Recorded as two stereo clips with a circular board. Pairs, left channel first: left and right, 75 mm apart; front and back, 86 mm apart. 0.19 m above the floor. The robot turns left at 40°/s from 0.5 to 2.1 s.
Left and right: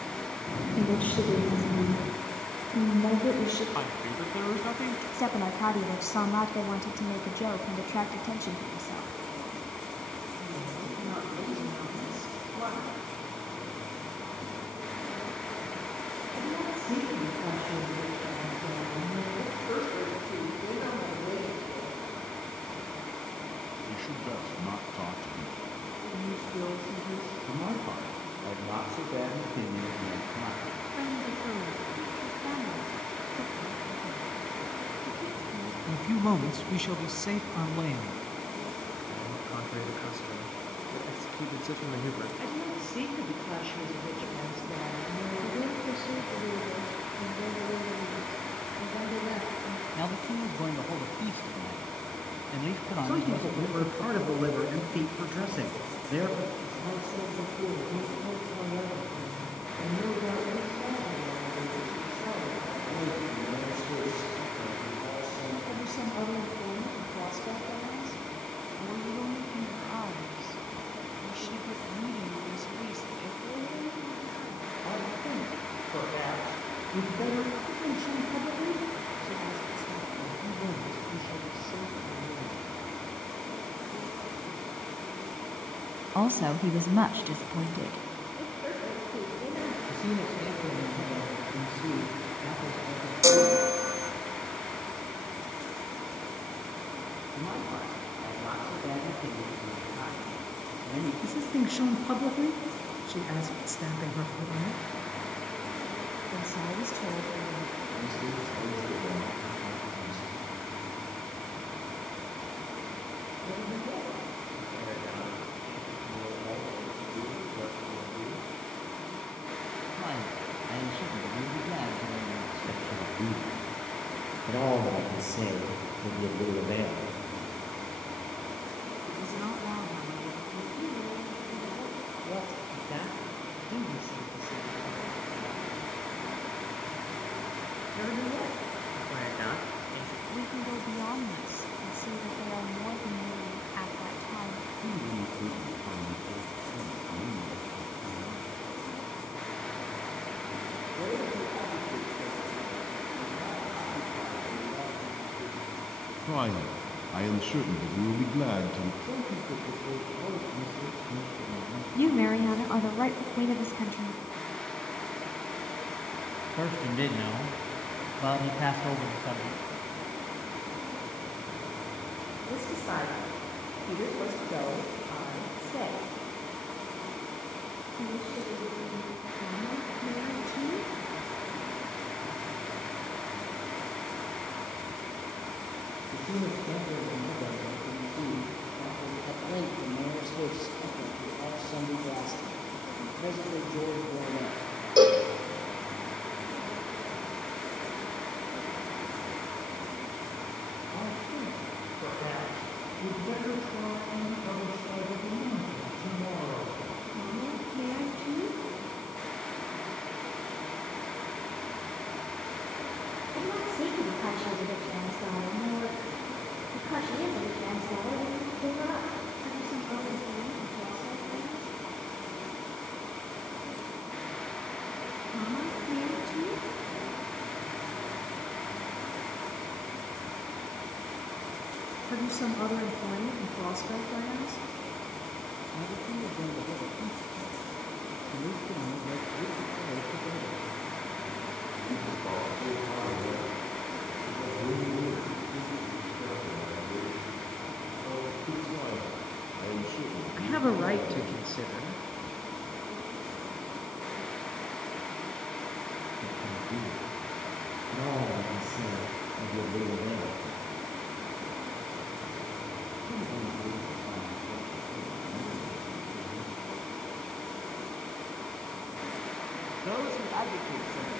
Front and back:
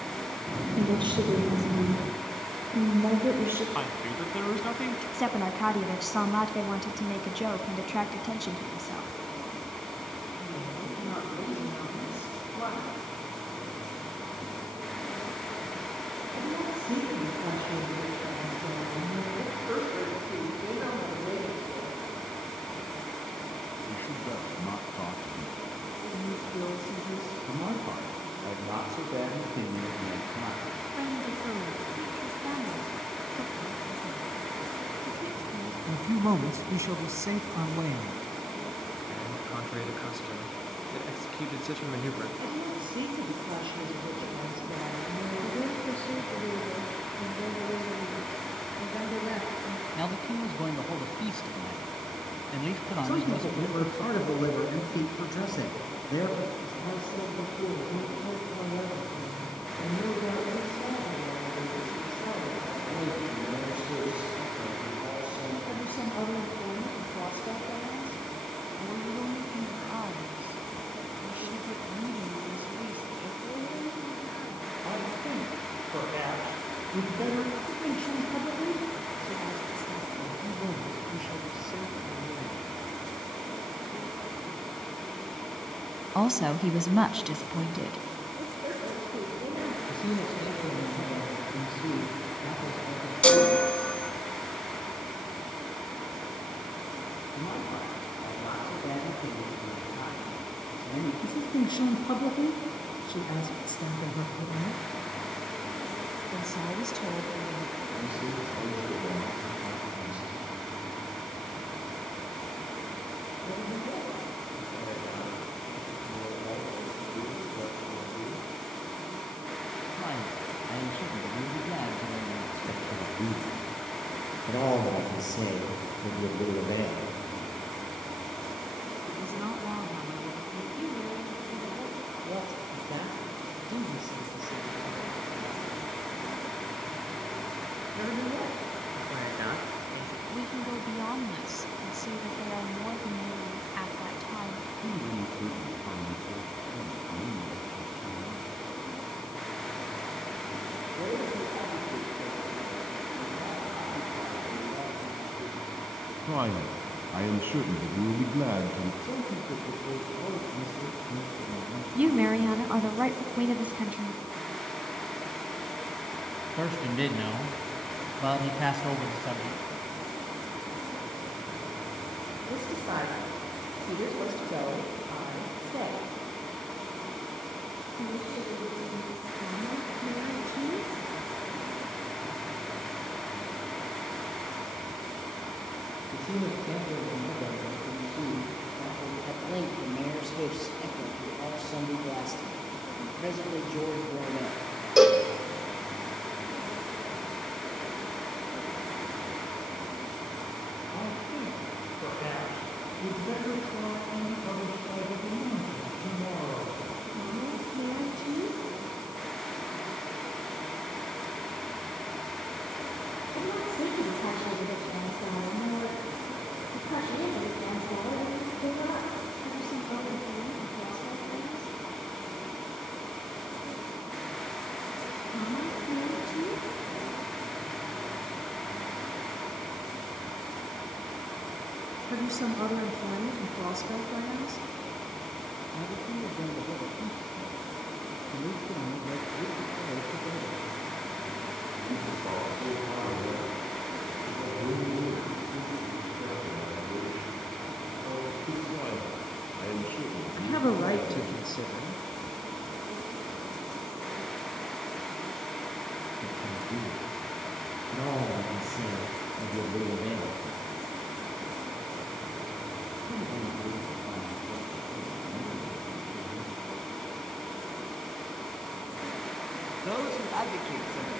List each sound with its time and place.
0.8 s a woman speaking: 170° left, 4.5 m; by 3.6 s 115° left, 4.5 m
3.8 s a woman speaking: 70° left, 1.8 m
5.1 s a woman speaking: 90° left, 1.3 m
10.4 s a woman speaking: 60° right, 7.5 m
16.3 s a woman speaking: 145° right, 6 m
19.4 s a woman speaking: 105° left, 9 m
23.9 s a man speaking: straight ahead, 1.1 m
26.1 s a woman speaking: 30° left, 1.7 m
27.5 s a man speaking: 135° right, 4 m
31.0 s a woman speaking: 130° right, 1.9 m
35.9 s a man speaking: 170° left, 1.1 m
39.1 s a man speaking: 85° left, 2.0 m
42.4 s a woman speaking: 170° left, 4.5 m
45.4 s a woman speaking: 70° left, 4 m
50.0 s a man speaking: 70° left, 1.1 m
53.0 s a man speaking: 20° right, 2.5 m
56.6 s a woman speaking: 20° right, 8 m
62.6 s a man speaking: 105° left, 9.5 m
65.7 s a woman speaking: 65° left, 5 m
68.8 s a woman speaking: 170° left, 1.3 m
73.4 s a woman speaking: 55° left, 3 m
74.8 s a man speaking: 120° left, 6 m
77.5 s a woman speaking: 75° right, 4 m
80.2 s a man speaking: 95° left, 3 m
86.2 s a woman speaking: 105° right, 1.1 m
88.4 s a woman speaking: 175° left, 4 m
89.9 s a man speaking: 20° left, 4 m
93.2 s a chime: 75° right, 0.7 m
97.3 s a man speaking: 15° right, 9 m
101.2 s a woman speaking: straight ahead, 2.5 m
106.3 s a woman speaking: 80° left, 1.7 m
107.9 s a man speaking: 105° right, 7.5 m
113.5 s a man speaking: 35° right, 5 m
120.0 s a man speaking: 40° right, 1.7 m
122.7 s a man speaking: 40° left, 4.5 m
129.1 s a woman speaking: 130° right, 2 m
130.7 s a woman speaking: 95° left, 5 m
132.2 s a man speaking: 145° left, 4 m
137.9 s a man speaking: 135° left, 3 m
140.2 s a woman speaking: 85° left, 1.1 m
144.8 s a man speaking: 95° right, 2 m
151.0 s a man speaking: 155° right, 3 m
156.3 s a man speaking: 160° left, 1.3 m
159.0 s a man speaking: 50° right, 4 m
160.5 s a man speaking: 35° right, 2 m
161.9 s a woman speaking: 120° left, 1.3 m
166.6 s a man speaking: 100° left, 1.4 m
172.5 s a woman speaking: 145° left, 5.5 m
178.0 s a woman speaking: 25° left, 6 m
179.4 s a woman speaking: 130° left, 3 m
186.1 s a man speaking: 85° left, 5 m
189.2 s a man speaking: 85° left, 4 m
195.0 s a cowbell: 95° right, 2.5 m
200.9 s a man speaking: 65° left, 5 m
207.2 s a woman speaking: 150° right, 5 m
213.3 s a woman speaking: 5° right, 6.5 m
219.4 s a woman speaking: 25° right, 3 m
225.3 s a woman speaking: straight ahead, 2.0 m
232.1 s a woman speaking: 135° left, 3 m
235.7 s a man speaking: 55° left, 2.5 m
241.8 s a man speaking: 145° left, 10 m
248.7 s a man speaking: 65° left, 4 m
250.4 s a man speaking: 15° left, 1.9 m
256.2 s a man speaking: 90° right, 3 m
263.1 s a man speaking: 140° right, 5 m
269.9 s a man speaking: 105° right, 1.9 m